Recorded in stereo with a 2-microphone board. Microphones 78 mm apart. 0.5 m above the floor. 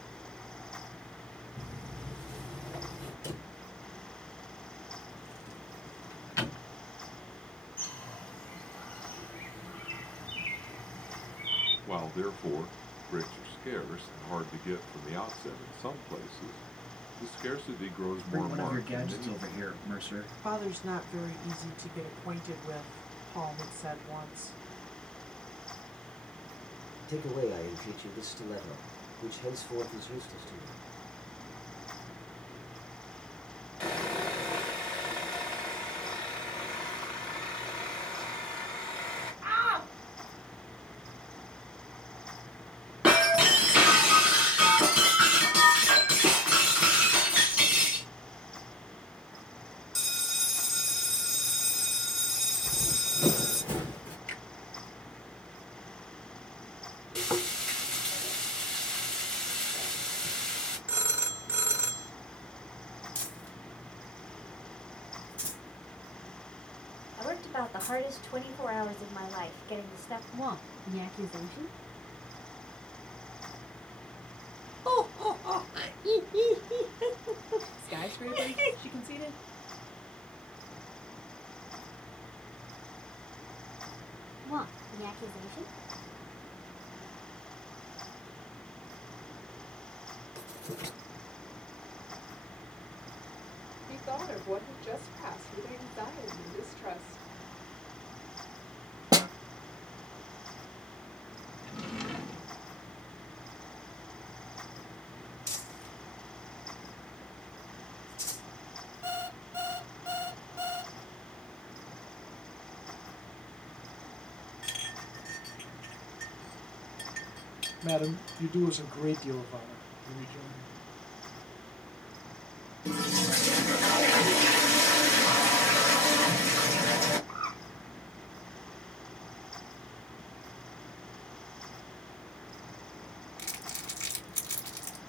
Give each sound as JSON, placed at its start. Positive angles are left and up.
{"t": 1.6, "sound": "footsteps", "side_deg": -20, "distance_m": 1.6}
{"t": 3.2, "sound": "a drawer", "side_deg": 35, "distance_m": 1.9}
{"t": 7.8, "sound": "a bird", "side_deg": 20, "distance_m": 1.1}
{"t": 11.9, "sound": "a man speaking", "side_deg": 15, "distance_m": 0.7}
{"t": 18.3, "sound": "a man speaking", "side_deg": -5, "distance_m": 2.5}
{"t": 20.4, "sound": "a woman speaking", "side_deg": -20, "distance_m": 1.7}
{"t": 27.1, "sound": "a man speaking", "side_deg": 45, "distance_m": 0.9}
{"t": 33.8, "sound": "sawing", "side_deg": 10, "distance_m": 3.0}
{"t": 39.4, "sound": "a shout", "side_deg": -25, "distance_m": 1.2}
{"t": 43.0, "sound": "breaking glass", "side_deg": -10, "distance_m": 2.0}
{"t": 50.0, "sound": "a bell", "side_deg": 5, "distance_m": 0.7}
{"t": 52.6, "sound": "running footsteps", "side_deg": 5, "distance_m": 1.7}
{"t": 54.3, "sound": "a finger snap", "side_deg": 20, "distance_m": 2.0}
{"t": 57.1, "sound": "frying", "side_deg": 10, "distance_m": 1.1}
{"t": 60.9, "sound": "a phone ringing", "side_deg": -25, "distance_m": 0.6}
{"t": 63.1, "sound": "crumpling", "side_deg": 20, "distance_m": 1.4}
{"t": 67.2, "sound": "a woman speaking", "side_deg": 45, "distance_m": 1.1}
{"t": 70.3, "sound": "a woman speaking", "side_deg": -20, "distance_m": 0.9}
{"t": 74.8, "sound": "laughter", "side_deg": -10, "distance_m": 1.2}
{"t": 77.8, "sound": "a man speaking", "side_deg": 25, "distance_m": 0.8}
{"t": 84.5, "sound": "a woman speaking", "side_deg": -30, "distance_m": 0.9}
{"t": 90.3, "sound": "writing", "side_deg": 30, "distance_m": 1.9}
{"t": 93.9, "sound": "a woman speaking", "side_deg": 15, "distance_m": 2.5}
{"t": 99.1, "sound": "a snare drum", "side_deg": -55, "distance_m": 0.5}
{"t": 101.6, "sound": "a drawer", "side_deg": 5, "distance_m": 0.7}
{"t": 105.5, "sound": "crumpling", "side_deg": 35, "distance_m": 1.0}
{"t": 109.0, "sound": "an alarm clock", "side_deg": -30, "distance_m": 0.6}
{"t": 114.6, "sound": "a clink", "side_deg": 5, "distance_m": 2.5}
{"t": 117.8, "sound": "a man speaking", "side_deg": 25, "distance_m": 0.8}
{"t": 122.8, "sound": "a toilet flushing", "side_deg": 30, "distance_m": 2.5}
{"t": 127.3, "sound": "a bird", "side_deg": 35, "distance_m": 0.7}
{"t": 133.4, "sound": "crumpling", "side_deg": 35, "distance_m": 0.9}